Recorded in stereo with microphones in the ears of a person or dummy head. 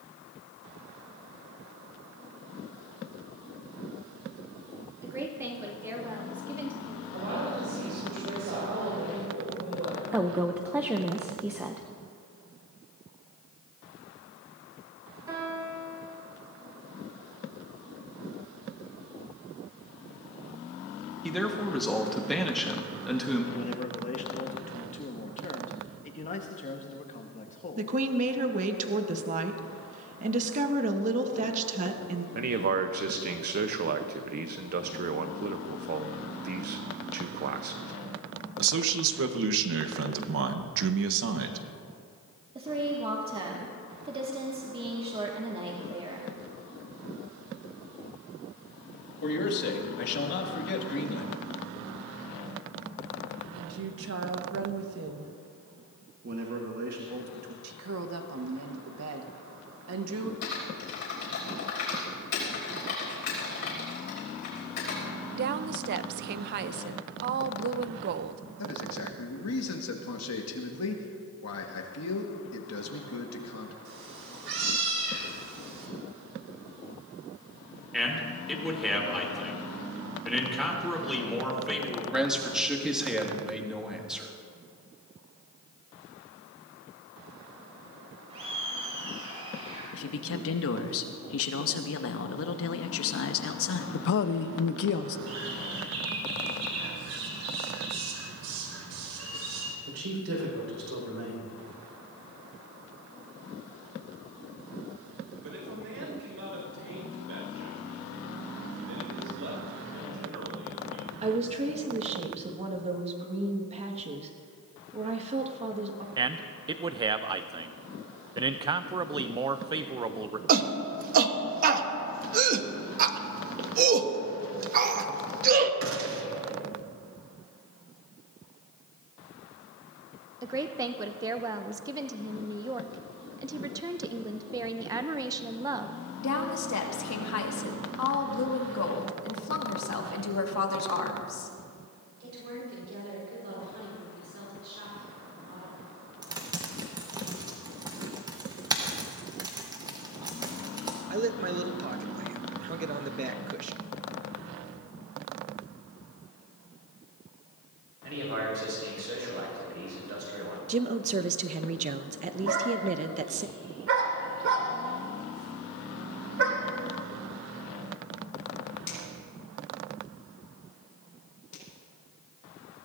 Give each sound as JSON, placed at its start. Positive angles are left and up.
{"t": 5.0, "sound": "a woman speaking", "side_deg": -20, "distance_m": 2.5}
{"t": 7.1, "sound": "a woman speaking", "side_deg": -65, "distance_m": 5.5}
{"t": 10.1, "sound": "a woman speaking", "side_deg": -5, "distance_m": 0.5}
{"t": 15.3, "sound": "a piano", "side_deg": -25, "distance_m": 4.0}
{"t": 21.2, "sound": "a man speaking", "side_deg": 5, "distance_m": 1.2}
{"t": 23.5, "sound": "a man speaking", "side_deg": 35, "distance_m": 1.2}
{"t": 27.8, "sound": "a woman speaking", "side_deg": -45, "distance_m": 0.9}
{"t": 32.4, "sound": "a man speaking", "side_deg": -40, "distance_m": 0.8}
{"t": 38.6, "sound": "a man speaking", "side_deg": -80, "distance_m": 1.0}
{"t": 42.5, "sound": "a woman speaking", "side_deg": -20, "distance_m": 1.8}
{"t": 49.2, "sound": "a man speaking", "side_deg": 55, "distance_m": 2.0}
{"t": 53.6, "sound": "a woman speaking", "side_deg": -65, "distance_m": 1.3}
{"t": 56.2, "sound": "a man speaking", "side_deg": -45, "distance_m": 1.3}
{"t": 57.6, "sound": "a woman speaking", "side_deg": -75, "distance_m": 1.2}
{"t": 60.4, "sound": "typing on a keyboard", "side_deg": 55, "distance_m": 3.0}
{"t": 65.3, "sound": "a woman speaking", "side_deg": -60, "distance_m": 0.6}
{"t": 68.6, "sound": "a man speaking", "side_deg": 70, "distance_m": 1.5}
{"t": 73.8, "sound": "a cat meowing", "side_deg": -55, "distance_m": 2.5}
{"t": 77.9, "sound": "a man speaking", "side_deg": -5, "distance_m": 3.5}
{"t": 82.1, "sound": "a man speaking", "side_deg": -10, "distance_m": 1.8}
{"t": 88.3, "sound": "laughter", "side_deg": -25, "distance_m": 6.0}
{"t": 89.9, "sound": "a man speaking", "side_deg": 65, "distance_m": 1.1}
{"t": 93.9, "sound": "a man speaking", "side_deg": 65, "distance_m": 0.5}
{"t": 95.3, "sound": "a bird", "side_deg": -70, "distance_m": 2.5}
{"t": 99.9, "sound": "a man speaking", "side_deg": -90, "distance_m": 4.5}
{"t": 105.4, "sound": "a man speaking", "side_deg": -65, "distance_m": 5.0}
{"t": 111.2, "sound": "a woman speaking", "side_deg": -40, "distance_m": 1.6}
{"t": 116.2, "sound": "a man speaking", "side_deg": -20, "distance_m": 0.5}
{"t": 120.5, "sound": "a shout", "side_deg": -50, "distance_m": 1.1}
{"t": 125.8, "sound": "a gunshot", "side_deg": -70, "distance_m": 1.2}
{"t": 130.4, "sound": "a woman speaking", "side_deg": -15, "distance_m": 0.5}
{"t": 136.2, "sound": "a woman speaking", "side_deg": 80, "distance_m": 1.7}
{"t": 142.2, "sound": "a woman speaking", "side_deg": -60, "distance_m": 4.5}
{"t": 146.2, "sound": "typing on a keyboard", "side_deg": -15, "distance_m": 0.9}
{"t": 151.1, "sound": "a man speaking", "side_deg": -35, "distance_m": 0.7}
{"t": 158.0, "sound": "a man speaking", "side_deg": -50, "distance_m": 5.5}
{"t": 160.7, "sound": "a woman speaking", "side_deg": -35, "distance_m": 0.6}
{"t": 162.5, "sound": "a dog barking", "side_deg": -50, "distance_m": 1.9}
{"t": 168.9, "sound": "a finger snap", "side_deg": 80, "distance_m": 4.0}